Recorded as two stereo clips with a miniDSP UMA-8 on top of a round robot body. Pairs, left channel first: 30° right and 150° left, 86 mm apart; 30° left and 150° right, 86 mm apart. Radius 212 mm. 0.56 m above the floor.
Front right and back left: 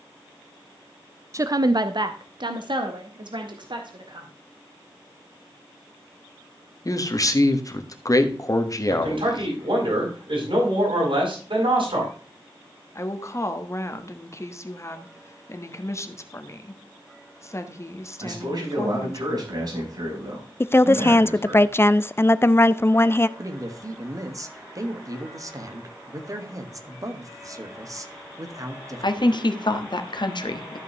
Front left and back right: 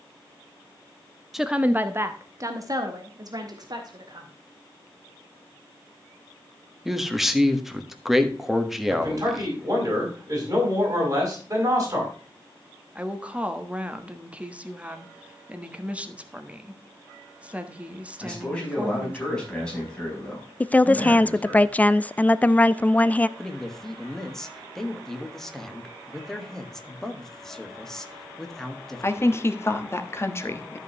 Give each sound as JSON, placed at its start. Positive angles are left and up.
{"t": 1.3, "sound": "a woman speaking", "azimuth_deg": 125, "distance_m": 0.7}
{"t": 6.8, "sound": "a man speaking", "azimuth_deg": -65, "distance_m": 1.7}
{"t": 8.9, "sound": "a man speaking", "azimuth_deg": 150, "distance_m": 4.5}
{"t": 12.9, "sound": "a woman speaking", "azimuth_deg": -80, "distance_m": 1.5}
{"t": 18.2, "sound": "a man speaking", "azimuth_deg": 110, "distance_m": 5.0}
{"t": 20.6, "sound": "a woman speaking", "azimuth_deg": -20, "distance_m": 0.6}
{"t": 23.4, "sound": "a man speaking", "azimuth_deg": 115, "distance_m": 1.8}
{"t": 29.0, "sound": "a woman speaking", "azimuth_deg": -25, "distance_m": 1.4}